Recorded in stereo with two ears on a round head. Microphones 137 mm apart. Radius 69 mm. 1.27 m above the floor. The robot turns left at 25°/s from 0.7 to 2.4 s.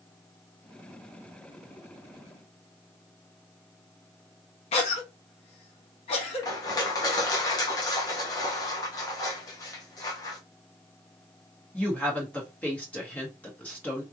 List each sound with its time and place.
4.7 s a cough: 40° left (ahead or behind), 1.2 m
6.4 s crushing: 25° left (ahead or behind), 0.9 m
11.7 s a woman speaking: 10° left (ahead or behind), 1.7 m